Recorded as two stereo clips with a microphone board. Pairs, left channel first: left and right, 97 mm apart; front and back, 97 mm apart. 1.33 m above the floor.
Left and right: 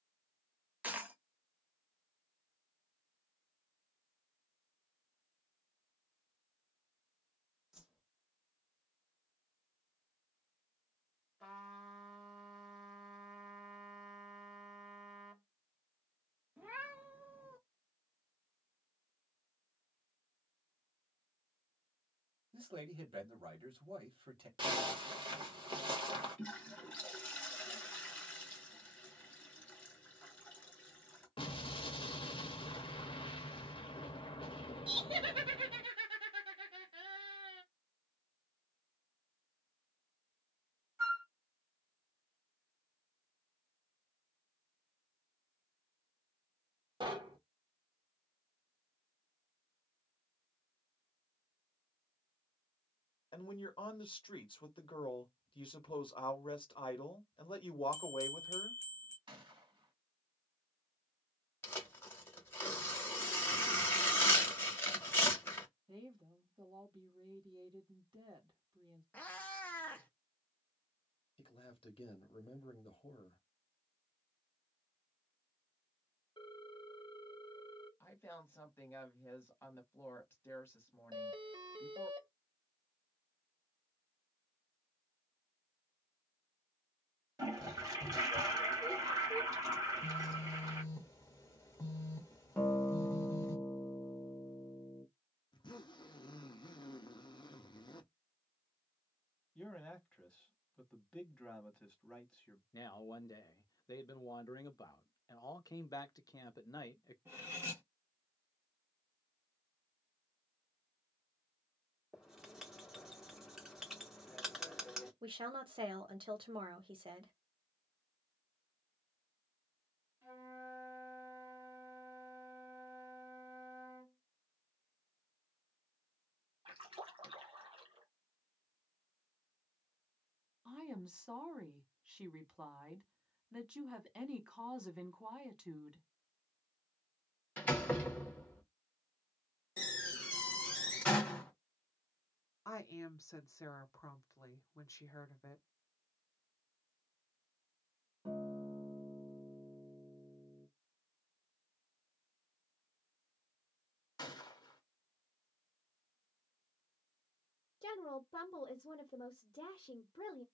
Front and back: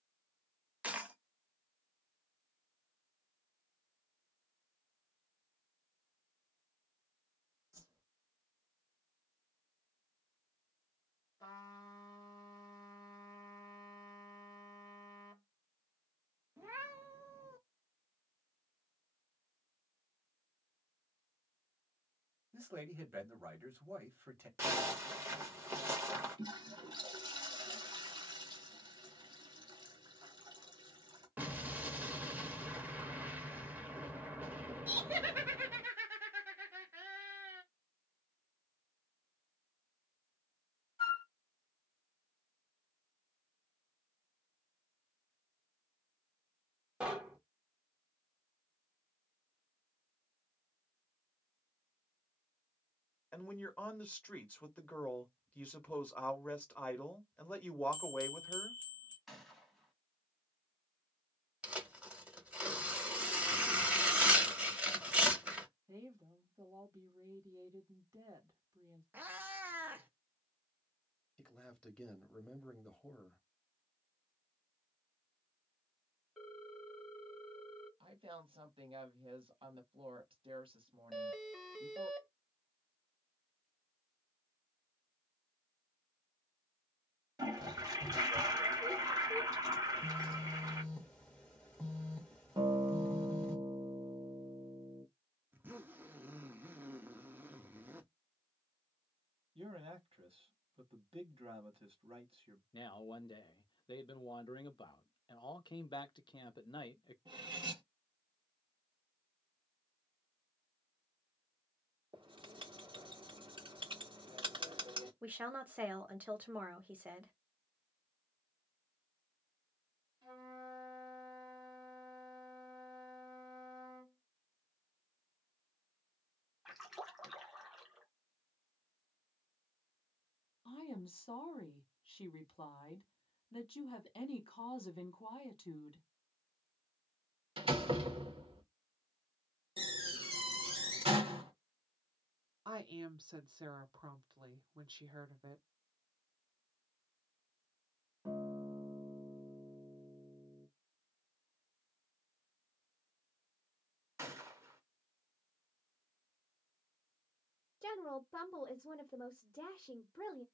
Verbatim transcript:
This lady had been the writer's wife for ten... And when you're on the streets with the girl, do you suppose I'll rest idle and let you walk away with her? Save them, they'll all be radiated and dead, Brienne. Nick laughed again, remembering the horror. I found something of his on the floor upstairs this morning. Before You're an actress, but the big dramatist writes your... Now, one day, they had been wandering about, and all came back to camp at night... We shall not sail until tomorrow, he said. I am sorry, she replied, that you have any cause of inquietude. I am, said Sarah promptly, when she heard of it. General Bumble is one of the most dashing, brilliant...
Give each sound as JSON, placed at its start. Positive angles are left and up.
{"t": 0.8, "sound": "a dropped coin", "azimuth_deg": -130, "distance_m": 0.6}
{"t": 7.7, "sound": "a whoosh", "azimuth_deg": -165, "distance_m": 0.9}
{"t": 11.4, "sound": "a trumpet", "azimuth_deg": 0, "distance_m": 1.0}
{"t": 16.6, "sound": "a cat meowing", "azimuth_deg": -140, "distance_m": 0.7}
{"t": 22.5, "sound": "a man speaking", "azimuth_deg": -115, "distance_m": 1.2}
{"t": 24.6, "sound": "a zipper", "azimuth_deg": -115, "distance_m": 1.1}
{"t": 26.4, "sound": "a toilet flushing", "azimuth_deg": 165, "distance_m": 1.6}
{"t": 31.4, "sound": "an explosion", "azimuth_deg": 110, "distance_m": 0.8}
{"t": 34.9, "sound": "laughter", "azimuth_deg": -115, "distance_m": 1.0}
{"t": 41.0, "sound": "a flute", "azimuth_deg": -25, "distance_m": 1.1}
{"t": 47.0, "sound": "knocking", "azimuth_deg": -100, "distance_m": 0.9}
{"t": 53.3, "sound": "a man speaking", "azimuth_deg": 75, "distance_m": 1.0}
{"t": 57.9, "sound": "a bell", "azimuth_deg": 40, "distance_m": 0.7}
{"t": 59.3, "sound": "a gunshot", "azimuth_deg": -90, "distance_m": 1.1}
{"t": 61.6, "sound": "tearing paper", "azimuth_deg": 120, "distance_m": 1.2}
{"t": 65.9, "sound": "a woman speaking", "azimuth_deg": -120, "distance_m": 1.4}
{"t": 69.1, "sound": "a cat meowing", "azimuth_deg": 140, "distance_m": 0.7}
{"t": 71.4, "sound": "a man speaking", "azimuth_deg": 80, "distance_m": 1.0}
{"t": 76.4, "sound": "a ringtone", "azimuth_deg": 95, "distance_m": 1.1}
{"t": 78.0, "sound": "a woman speaking", "azimuth_deg": 160, "distance_m": 1.1}
{"t": 81.1, "sound": "a doorbell", "azimuth_deg": -90, "distance_m": 0.8}
{"t": 87.4, "sound": "a toilet flushing", "azimuth_deg": -130, "distance_m": 1.5}
{"t": 89.8, "sound": "a phone buzzing", "azimuth_deg": 70, "distance_m": 1.1}
{"t": 92.6, "sound": "a guitar", "azimuth_deg": 165, "distance_m": 1.1}
{"t": 95.5, "sound": "a zipper", "azimuth_deg": 115, "distance_m": 0.6}
{"t": 99.5, "sound": "a man speaking", "azimuth_deg": 175, "distance_m": 1.4}
{"t": 102.7, "sound": "a man speaking", "azimuth_deg": 40, "distance_m": 0.5}
{"t": 107.2, "sound": "cutlery clinking", "azimuth_deg": -150, "distance_m": 1.1}
{"t": 112.1, "sound": "writing", "azimuth_deg": -175, "distance_m": 1.2}
{"t": 115.2, "sound": "a woman speaking", "azimuth_deg": -110, "distance_m": 0.9}
{"t": 120.2, "sound": "a flute", "azimuth_deg": -150, "distance_m": 1.2}
{"t": 126.7, "sound": "a splash", "azimuth_deg": -90, "distance_m": 0.7}
{"t": 130.7, "sound": "a woman speaking", "azimuth_deg": -10, "distance_m": 1.0}
{"t": 137.6, "sound": "a door slam", "azimuth_deg": 165, "distance_m": 0.9}
{"t": 139.8, "sound": "a door slam", "azimuth_deg": 165, "distance_m": 0.9}
{"t": 142.7, "sound": "a woman speaking", "azimuth_deg": 145, "distance_m": 0.6}
{"t": 148.2, "sound": "a guitar", "azimuth_deg": -120, "distance_m": 1.4}
{"t": 154.2, "sound": "a gunshot", "azimuth_deg": 125, "distance_m": 0.8}
{"t": 157.8, "sound": "a woman speaking", "azimuth_deg": 70, "distance_m": 0.8}